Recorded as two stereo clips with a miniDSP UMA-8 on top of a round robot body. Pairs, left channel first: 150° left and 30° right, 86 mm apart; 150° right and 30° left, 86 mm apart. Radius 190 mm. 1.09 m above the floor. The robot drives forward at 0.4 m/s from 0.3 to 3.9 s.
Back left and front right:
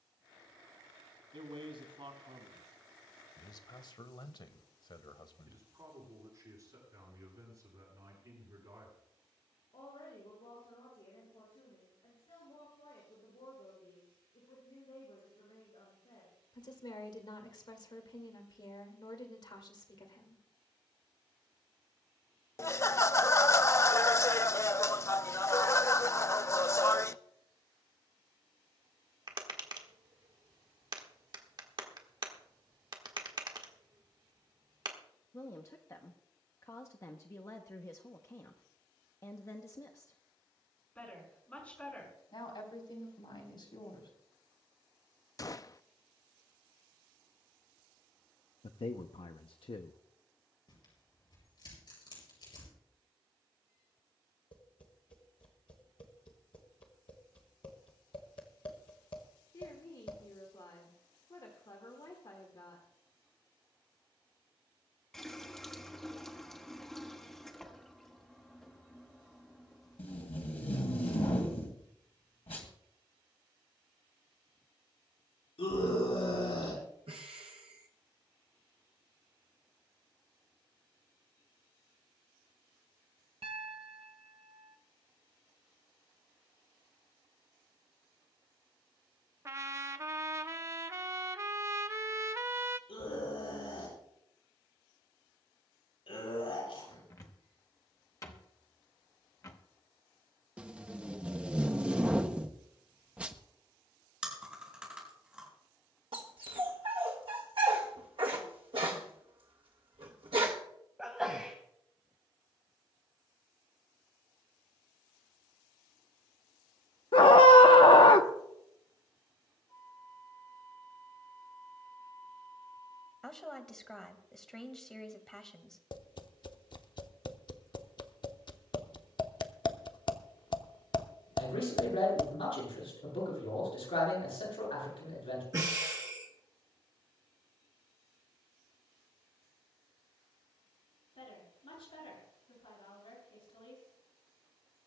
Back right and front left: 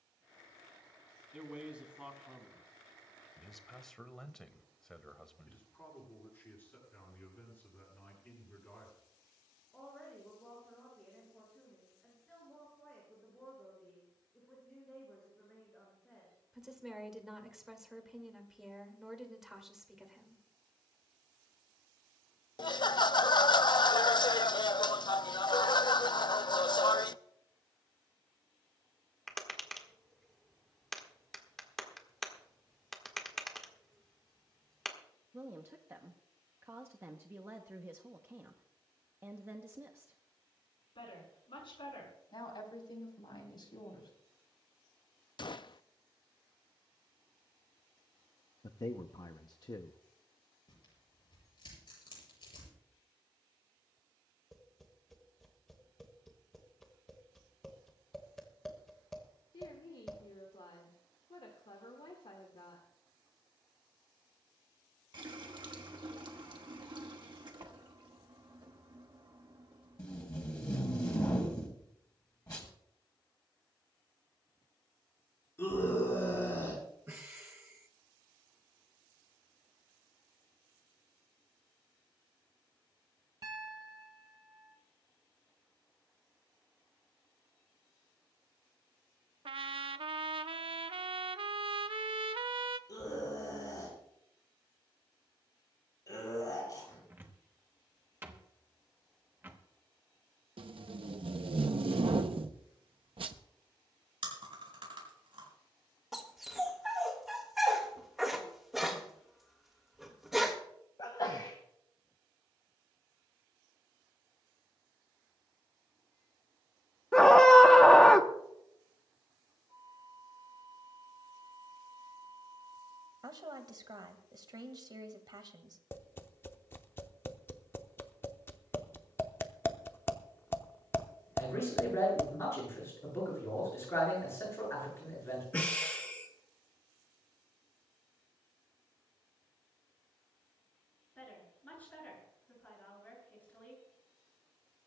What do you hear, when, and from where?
1.3 s a man speaking: 45° right, 3 m; by 2.6 s 50° right, 3 m
3.4 s a man speaking: 120° left, 1.4 m; by 5.6 s 125° left, 1.5 m
5.4 s a man speaking: 80° right, 7.5 m
9.7 s a woman speaking: 130° left, 6 m
16.5 s a woman speaking: 115° left, 2.5 m
22.6 s laughter: 160° right, 0.5 m
29.3 s tapping: 65° right, 1.6 m
35.3 s a woman speaking: 95° left, 0.8 m
41.0 s a woman speaking: 135° right, 6.5 m
42.3 s a woman speaking: straight behind, 3.5 m
45.4 s a gunshot: 165° right, 0.5 m
48.6 s a man speaking: 170° left, 0.6 m
50.7 s tearing paper: 175° right, 6.5 m
54.5 s tapping: 125° left, 1.1 m
59.5 s a woman speaking: 170° right, 2 m
65.1 s a running tap: 65° left, 1.2 m
70.0 s tape being pulled: 160° left, 1.4 m
75.6 s a scream: 150° left, 9 m
77.1 s breathing: 35° right, 0.6 m
83.4 s a piano: 20° right, 0.5 m
89.5 s a trumpet: 25° left, 0.6 m
92.9 s a scream: 165° left, 9 m
97.1 s a cupboard door: 95° left, 1.0 m
100.6 s tape being pulled: 45° left, 0.7 m
104.2 s chewing: 50° left, 5.5 m
106.1 s a dog barking: 55° right, 1.5 m
111.0 s a sneeze: 110° right, 1.9 m
117.1 s a scream: 130° left, 1.1 m
119.7 s a flute: 90° left, 5.5 m
123.2 s a woman speaking: 65° left, 2.0 m
125.9 s tapping: 150° left, 0.9 m
131.4 s a man speaking: 150° left, 8.5 m
135.5 s breathing: 80° right, 1.4 m
141.2 s a woman speaking: 140° left, 8.5 m